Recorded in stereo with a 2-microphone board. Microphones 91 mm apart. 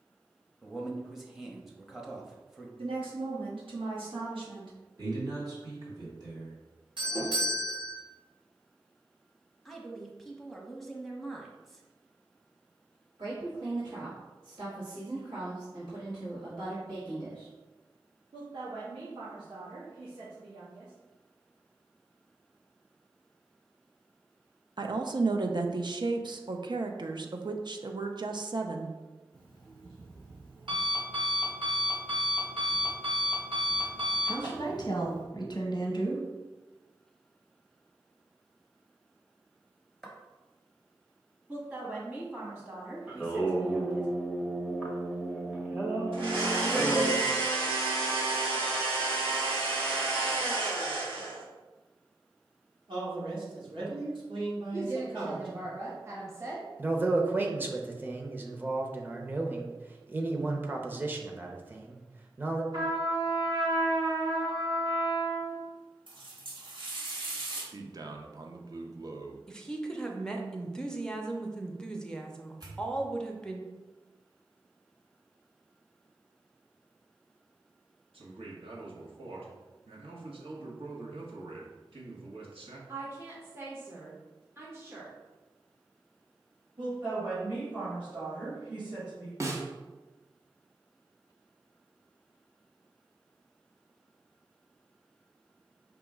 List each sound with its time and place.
0.6 s a man speaking: 5° right (ahead or behind), 0.9 m
2.8 s a woman speaking: 80° right, 1.8 m
5.0 s a man speaking: 50° right (ahead or behind), 2 m
7.0 s a doorbell: 70° right (ahead or behind), 2 m
9.7 s a woman speaking: centre (ahead or behind), 0.9 m
13.2 s a woman speaking: 70° right (ahead or behind), 1.8 m
18.3 s a woman speaking: 60° right (ahead or behind), 1.2 m
24.8 s a woman speaking: 55° right (ahead or behind), 0.5 m
29.3 s an alarm clock: 75° right (ahead or behind), 2 m
34.2 s a woman speaking: 50° left (ahead or behind), 0.9 m
40.0 s footsteps: 5° left (ahead or behind), 1.1 m
41.5 s a woman speaking: 25° right (ahead or behind), 1.8 m
43.1 s singing: 15° right (ahead or behind), 1.0 m
46.1 s a blender: 80° right, 1.6 m
52.9 s a man speaking: 65° right (ahead or behind), 1.9 m
54.7 s a woman speaking: 30° right (ahead or behind), 1.0 m
56.8 s a man speaking: 20° right (ahead or behind), 0.7 m
62.7 s a trumpet: 55° right (ahead or behind), 1.4 m
66.1 s a running tap: 70° right (ahead or behind), 1.5 m
67.7 s a man speaking: 45° right (ahead or behind), 0.6 m
69.5 s a woman speaking: 10° left (ahead or behind), 0.6 m
72.6 s a pop: 50° right (ahead or behind), 1.3 m
78.1 s a man speaking: 85° right, 1.4 m
82.9 s a woman speaking: 30° right (ahead or behind), 1.0 m
86.8 s a woman speaking: 55° right (ahead or behind), 2 m
89.4 s a snare drum: 35° right (ahead or behind), 0.8 m